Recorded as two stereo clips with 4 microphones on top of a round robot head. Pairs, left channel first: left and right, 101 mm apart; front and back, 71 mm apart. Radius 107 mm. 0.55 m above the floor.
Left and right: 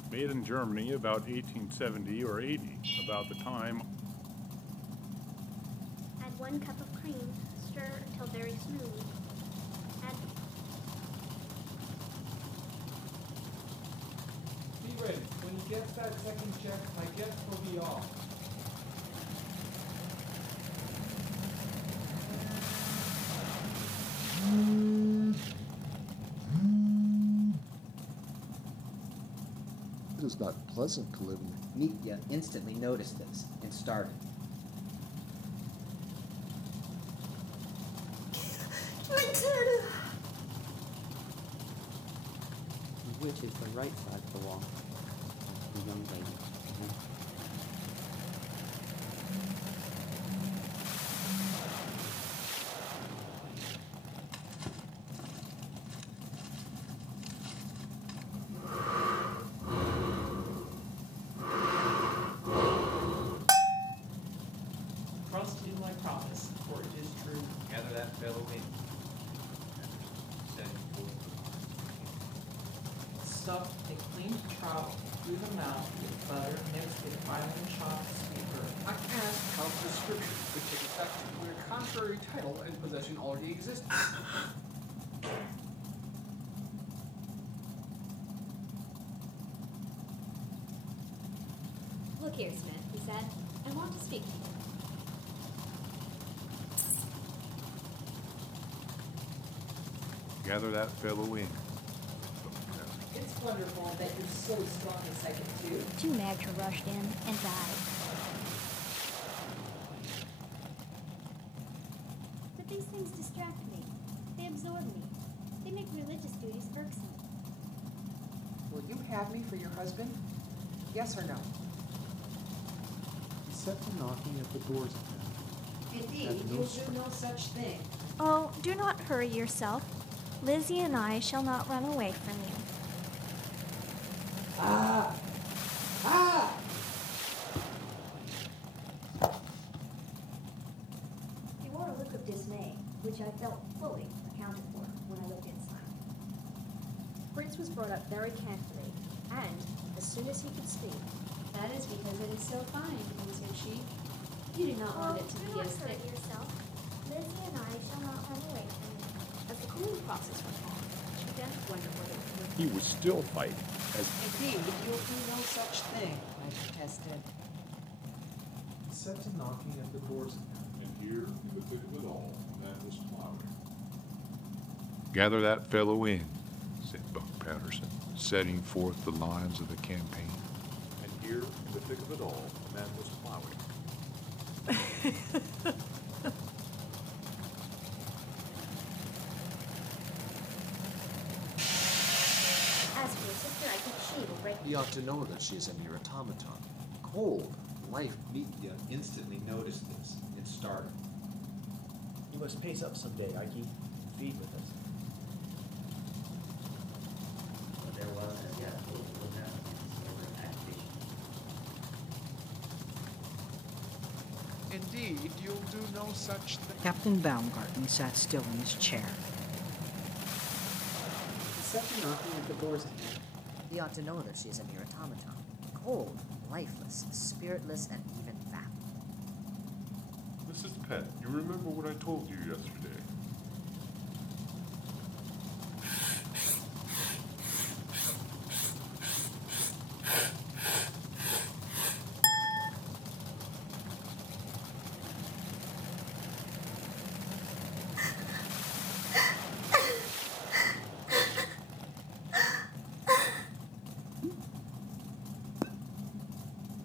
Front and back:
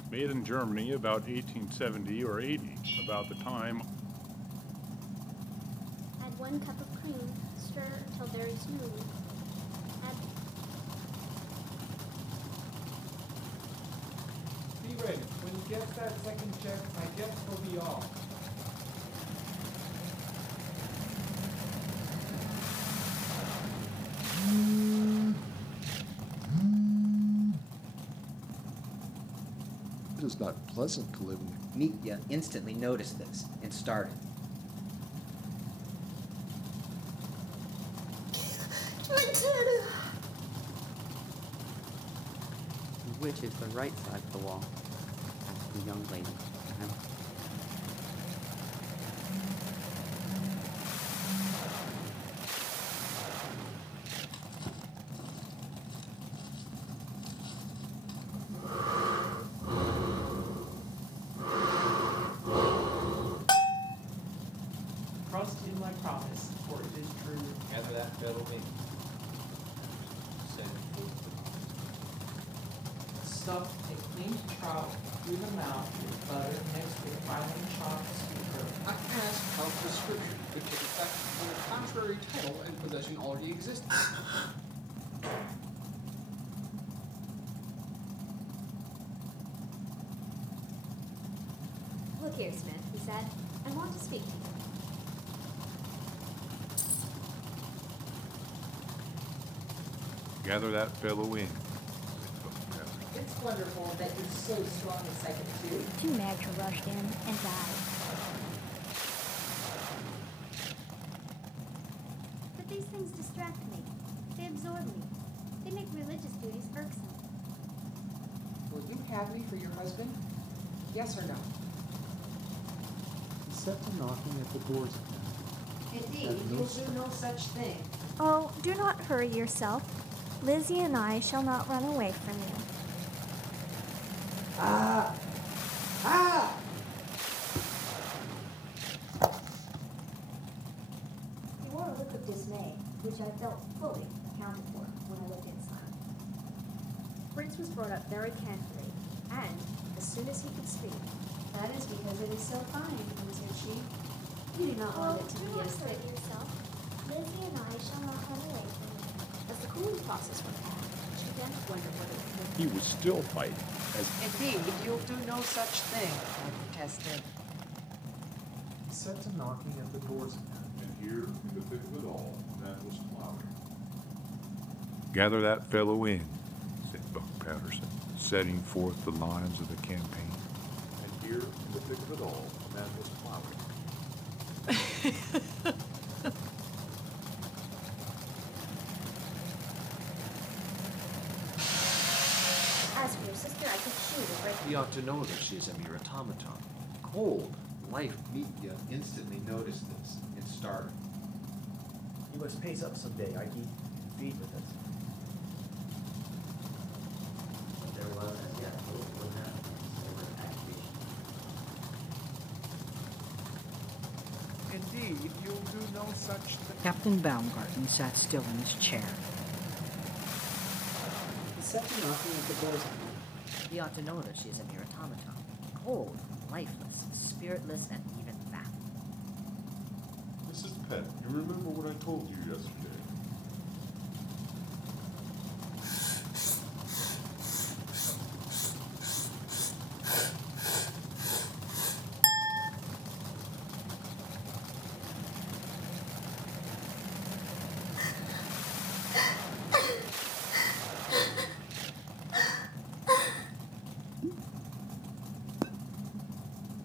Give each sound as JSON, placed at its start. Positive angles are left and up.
{"t": 0.1, "sound": "a man speaking", "azimuth_deg": 45, "distance_m": 0.7}
{"t": 2.8, "sound": "a bell", "azimuth_deg": -115, "distance_m": 8.0}
{"t": 6.2, "sound": "a woman speaking", "azimuth_deg": 170, "distance_m": 2.0}
{"t": 14.8, "sound": "a man speaking", "azimuth_deg": -90, "distance_m": 3.0}
{"t": 20.8, "sound": "a phone buzzing", "azimuth_deg": -150, "distance_m": 4.0}
{"t": 30.2, "sound": "a man speaking", "azimuth_deg": -80, "distance_m": 0.9}
{"t": 31.7, "sound": "a man speaking", "azimuth_deg": 90, "distance_m": 1.5}
{"t": 38.3, "sound": "a sneeze", "azimuth_deg": 155, "distance_m": 2.5}
{"t": 43.0, "sound": "a man speaking", "azimuth_deg": 80, "distance_m": 1.4}
{"t": 49.2, "sound": "a phone buzzing", "azimuth_deg": -75, "distance_m": 9.0}
{"t": 54.3, "sound": "a drawer", "azimuth_deg": -10, "distance_m": 2.5}
{"t": 58.3, "sound": "breathing", "azimuth_deg": -145, "distance_m": 5.5}
{"t": 63.5, "sound": "a bell", "azimuth_deg": -30, "distance_m": 0.7}
{"t": 65.3, "sound": "a woman speaking", "azimuth_deg": -110, "distance_m": 5.5}
{"t": 67.7, "sound": "a man speaking", "azimuth_deg": -170, "distance_m": 4.0}
{"t": 73.2, "sound": "a woman speaking", "azimuth_deg": -80, "distance_m": 5.0}
{"t": 78.8, "sound": "a man speaking", "azimuth_deg": -155, "distance_m": 4.0}
{"t": 83.9, "sound": "crying", "azimuth_deg": -170, "distance_m": 3.0}
{"t": 85.2, "sound": "a gunshot", "azimuth_deg": -110, "distance_m": 6.5}
{"t": 92.2, "sound": "a woman speaking", "azimuth_deg": -130, "distance_m": 2.0}
{"t": 96.8, "sound": "keys jangling", "azimuth_deg": 15, "distance_m": 1.8}
{"t": 100.4, "sound": "a man speaking", "azimuth_deg": 130, "distance_m": 1.1}
{"t": 103.1, "sound": "a woman speaking", "azimuth_deg": -95, "distance_m": 8.5}
{"t": 106.0, "sound": "a woman speaking", "azimuth_deg": -15, "distance_m": 0.6}
{"t": 112.6, "sound": "a woman speaking", "azimuth_deg": -100, "distance_m": 1.9}
{"t": 118.7, "sound": "a woman speaking", "azimuth_deg": -30, "distance_m": 3.0}
{"t": 123.5, "sound": "a man speaking", "azimuth_deg": 180, "distance_m": 1.2}
{"t": 125.9, "sound": "a woman speaking", "azimuth_deg": -90, "distance_m": 6.5}
{"t": 128.2, "sound": "a woman speaking", "azimuth_deg": 170, "distance_m": 0.9}
{"t": 134.6, "sound": "a scream", "azimuth_deg": -125, "distance_m": 1.8}
{"t": 137.6, "sound": "a thud", "azimuth_deg": 145, "distance_m": 1.2}
{"t": 141.6, "sound": "a woman speaking", "azimuth_deg": -135, "distance_m": 7.0}
{"t": 147.4, "sound": "a man speaking", "azimuth_deg": -45, "distance_m": 2.0}
{"t": 151.5, "sound": "a woman speaking", "azimuth_deg": -130, "distance_m": 4.0}
{"t": 154.9, "sound": "a woman speaking", "azimuth_deg": -160, "distance_m": 3.0}
{"t": 159.5, "sound": "a woman speaking", "azimuth_deg": 170, "distance_m": 2.5}
{"t": 162.6, "sound": "a man speaking", "azimuth_deg": -35, "distance_m": 0.6}
{"t": 164.2, "sound": "a woman speaking", "azimuth_deg": 100, "distance_m": 3.0}
{"t": 168.8, "sound": "a man speaking", "azimuth_deg": 145, "distance_m": 4.0}
{"t": 170.8, "sound": "a man speaking", "azimuth_deg": -65, "distance_m": 8.5}
{"t": 175.1, "sound": "a man speaking", "azimuth_deg": 15, "distance_m": 0.7}
{"t": 181.0, "sound": "a man speaking", "azimuth_deg": 25, "distance_m": 2.5}
{"t": 184.7, "sound": "a giggle", "azimuth_deg": 85, "distance_m": 1.0}
{"t": 191.6, "sound": "hammering", "azimuth_deg": -100, "distance_m": 6.0}
{"t": 192.9, "sound": "a woman speaking", "azimuth_deg": 150, "distance_m": 3.0}
{"t": 194.6, "sound": "a man speaking", "azimuth_deg": -120, "distance_m": 1.6}
{"t": 198.3, "sound": "a man speaking", "azimuth_deg": -70, "distance_m": 4.5}
{"t": 202.3, "sound": "a man speaking", "azimuth_deg": -60, "distance_m": 2.5}
{"t": 207.8, "sound": "a man speaking", "azimuth_deg": -110, "distance_m": 10.0}
{"t": 214.7, "sound": "a woman speaking", "azimuth_deg": -5, "distance_m": 1.4}
{"t": 216.8, "sound": "a man speaking", "azimuth_deg": 30, "distance_m": 0.7}
{"t": 221.6, "sound": "a man speaking", "azimuth_deg": 180, "distance_m": 7.0}
{"t": 223.7, "sound": "a man speaking", "azimuth_deg": -45, "distance_m": 1.2}
{"t": 230.5, "sound": "a man speaking", "azimuth_deg": -15, "distance_m": 2.5}
{"t": 235.8, "sound": "writing", "azimuth_deg": -15, "distance_m": 1.8}
{"t": 242.2, "sound": "a clink", "azimuth_deg": 145, "distance_m": 0.7}
{"t": 248.0, "sound": "crying", "azimuth_deg": -30, "distance_m": 2.5}
{"t": 254.2, "sound": "a pop", "azimuth_deg": -150, "distance_m": 0.5}